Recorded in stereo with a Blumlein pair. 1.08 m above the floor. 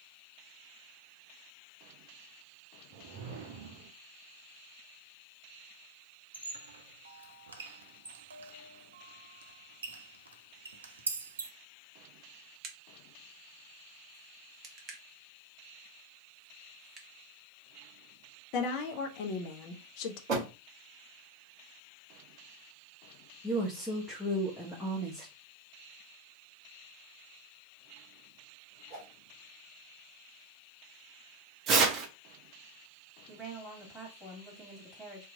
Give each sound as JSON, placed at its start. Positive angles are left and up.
{"t": 2.9, "sound": "a whoosh", "azimuth_deg": -45, "distance_m": 0.5}
{"t": 6.3, "sound": "a squeak", "azimuth_deg": -70, "distance_m": 0.5}
{"t": 12.6, "sound": "a crack", "azimuth_deg": -25, "distance_m": 0.9}
{"t": 18.5, "sound": "a woman speaking", "azimuth_deg": 40, "distance_m": 0.7}
{"t": 20.3, "sound": "a door slam", "azimuth_deg": -45, "distance_m": 1.5}
{"t": 23.4, "sound": "a woman speaking", "azimuth_deg": 5, "distance_m": 1.0}
{"t": 28.9, "sound": "a whoosh", "azimuth_deg": -15, "distance_m": 1.7}
{"t": 31.7, "sound": "tearing paper", "azimuth_deg": -30, "distance_m": 0.7}
{"t": 33.3, "sound": "a woman speaking", "azimuth_deg": 0, "distance_m": 1.9}